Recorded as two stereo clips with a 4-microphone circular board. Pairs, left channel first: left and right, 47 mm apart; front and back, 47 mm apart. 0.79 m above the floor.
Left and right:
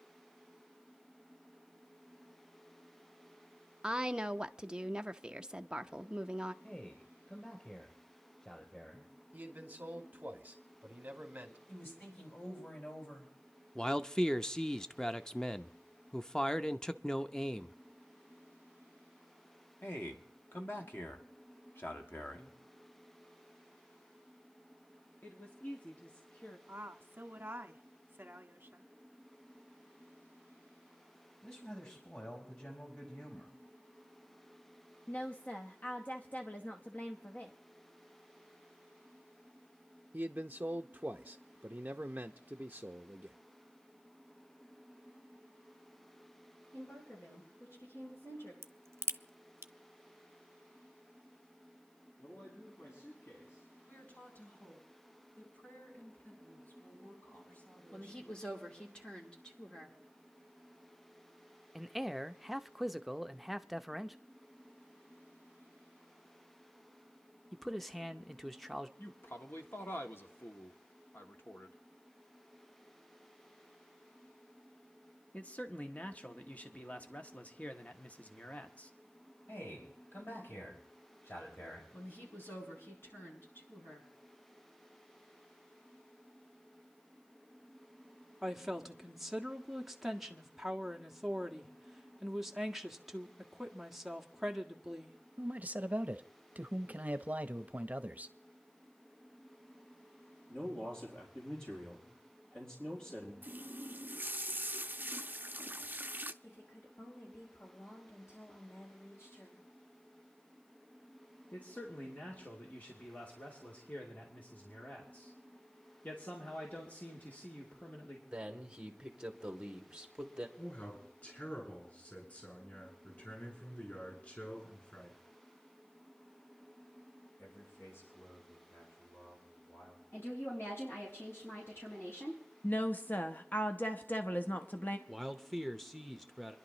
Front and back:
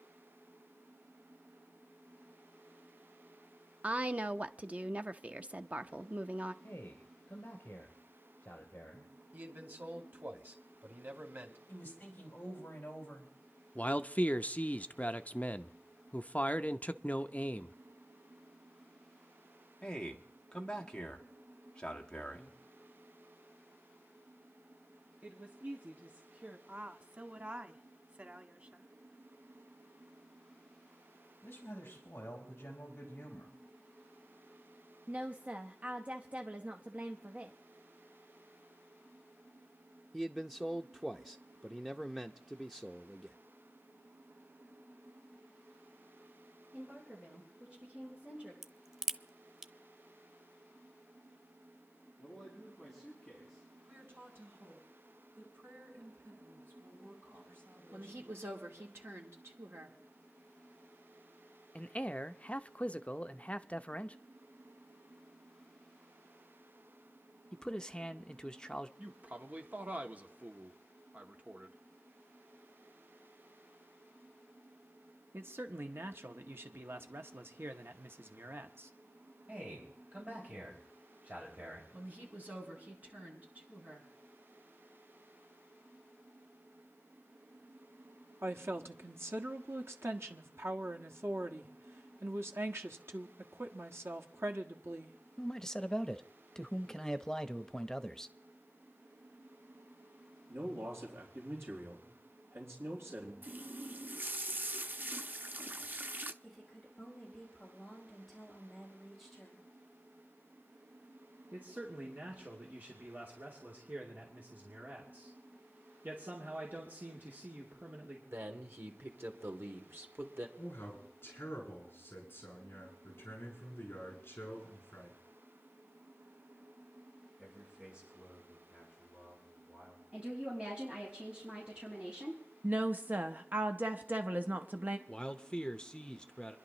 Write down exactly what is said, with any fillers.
I know what to do, never fear, said Bartle, moving on. Hey, come back here, shouted Baron. He had been sold twice, but he never meant... He was thinking over and over. Wild fear seized Braddock's men, who fired and took no aim. Hey, come back here, shouted Perry. It was easy to secure. Ah, so would I, said Alyosha. This rather spoiled the general good humor. No, sir, our deaf devil is not to blame for this. He had been sold twice, but he never meant to be sold again. In Bunkerville, which became the center. What will I do with my suitcase? We are taught to hope that prayer and penance will work our salvation. When the heat was over, he turned to her. An air, half quizzical and half deferential. He put his hand into his trousers. You probably thought I was a fool, I retorted. It's certainly natural that you should be less restless here than at Missus Murat's. Hey, come back here, shouted Perry. When the heat was over, he turned to her. I felt a considerable extension of power and authority, and was anxious to acquit myself creditably. Who am I to set about it? To whom can I apply to appoint others? No loss of active material, hence no sudden... If it could only be prolonged until a man reached her. It's certainly natural that you should be less restless here than at Missus Murat's. Yet somehow I don't seem to see you permanently... Then he picked up the leaves, put them... Oh, how terrible, said Sonia, returning from the yard, chill and frightened. Every face glowed with natural love and wild... And do you imagine I have changed my determination? No, sir. Our deaf devil is not to blame. Wild fear seized Braddock.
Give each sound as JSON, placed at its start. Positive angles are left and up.
{"t": 3.8, "sound": "a woman speaking", "azimuth_deg": -150, "distance_m": 0.5}
{"t": 6.6, "sound": "a man speaking", "azimuth_deg": 25, "distance_m": 3.0}
{"t": 9.3, "sound": "a man speaking", "azimuth_deg": -145, "distance_m": 2.5}
{"t": 11.7, "sound": "a woman speaking", "azimuth_deg": 55, "distance_m": 5.0}
{"t": 13.8, "sound": "a man speaking", "azimuth_deg": 30, "distance_m": 0.6}
{"t": 19.8, "sound": "a man speaking", "azimuth_deg": 65, "distance_m": 1.8}
{"t": 25.2, "sound": "a woman speaking", "azimuth_deg": 135, "distance_m": 1.7}
{"t": 26.7, "sound": "a woman speaking", "azimuth_deg": -125, "distance_m": 1.4}
{"t": 31.4, "sound": "a man speaking", "azimuth_deg": 45, "distance_m": 4.0}
{"t": 35.1, "sound": "a woman speaking", "azimuth_deg": 125, "distance_m": 0.9}
{"t": 40.1, "sound": "a man speaking", "azimuth_deg": -100, "distance_m": 0.5}
{"t": 46.7, "sound": "a woman speaking", "azimuth_deg": 115, "distance_m": 9.0}
{"t": 48.6, "sound": "a crack", "azimuth_deg": -100, "distance_m": 0.6}
{"t": 52.2, "sound": "a man speaking", "azimuth_deg": 85, "distance_m": 5.5}
{"t": 53.9, "sound": "a woman speaking", "azimuth_deg": 140, "distance_m": 8.0}
{"t": 57.9, "sound": "a woman speaking", "azimuth_deg": 160, "distance_m": 2.5}
{"t": 61.8, "sound": "a man speaking", "azimuth_deg": 0, "distance_m": 0.6}
{"t": 67.5, "sound": "a man speaking", "azimuth_deg": 20, "distance_m": 0.7}
{"t": 69.0, "sound": "a man speaking", "azimuth_deg": 125, "distance_m": 1.3}
{"t": 75.3, "sound": "a man speaking", "azimuth_deg": 145, "distance_m": 1.0}
{"t": 79.5, "sound": "a man speaking", "azimuth_deg": 125, "distance_m": 5.0}
{"t": 81.9, "sound": "a woman speaking", "azimuth_deg": 125, "distance_m": 6.5}
{"t": 88.4, "sound": "a woman speaking", "azimuth_deg": -175, "distance_m": 1.4}
{"t": 95.4, "sound": "a man speaking", "azimuth_deg": -65, "distance_m": 0.7}
{"t": 100.5, "sound": "a man speaking", "azimuth_deg": 155, "distance_m": 4.0}
{"t": 103.4, "sound": "a running tap", "azimuth_deg": -135, "distance_m": 0.6}
{"t": 106.4, "sound": "a woman speaking", "azimuth_deg": 90, "distance_m": 4.5}
{"t": 111.5, "sound": "a man speaking", "azimuth_deg": 135, "distance_m": 2.5}
{"t": 118.3, "sound": "a man speaking", "azimuth_deg": -160, "distance_m": 1.9}
{"t": 120.6, "sound": "a man speaking", "azimuth_deg": 40, "distance_m": 8.0}
{"t": 127.4, "sound": "a man speaking", "azimuth_deg": 110, "distance_m": 8.0}
{"t": 130.1, "sound": "a woman speaking", "azimuth_deg": 110, "distance_m": 4.5}
{"t": 132.6, "sound": "a woman speaking", "azimuth_deg": 130, "distance_m": 0.8}
{"t": 135.1, "sound": "a man speaking", "azimuth_deg": 20, "distance_m": 0.9}